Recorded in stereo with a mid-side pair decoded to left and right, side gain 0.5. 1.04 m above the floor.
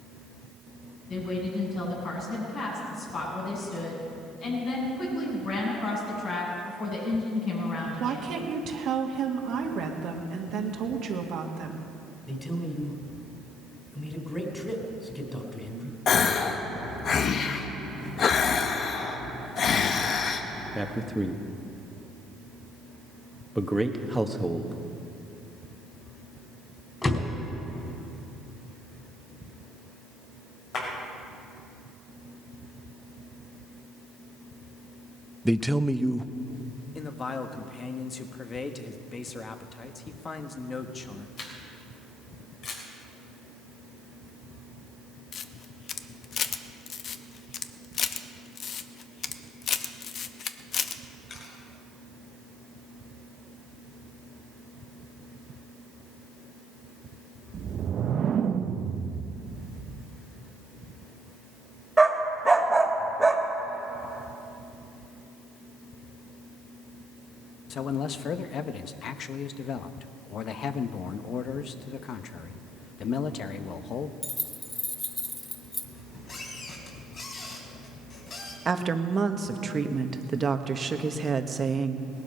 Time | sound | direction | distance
1.1 | a woman speaking | 60° left | 6.5 m
8.0 | a woman speaking | 65° right | 1.7 m
12.3 | a man speaking | 15° left | 3.5 m
16.1 | a gasp | 50° left | 1.0 m
20.8 | a man speaking | 5° right | 1.3 m
27.0 | a door slam | 20° left | 4 m
30.7 | a clap | 65° left | 5.5 m
35.5 | a man speaking | straight ahead | 0.6 m
37.0 | a man speaking | 35° left | 1.3 m
41.4 | a camera shutter | 60° left | 3.5 m
45.3 | a camera shutter | 50° left | 0.8 m
51.3 | a camera shutter | 35° left | 6.5 m
57.5 | a whoosh | 50° right | 0.6 m
62.0 | a dog barking | 15° right | 1.9 m
67.7 | a man speaking | 55° left | 0.9 m
74.2 | keys jangling | 10° left | 1.3 m
76.0 | a squeak | 50° left | 4.5 m
78.7 | a woman speaking | 35° right | 1.1 m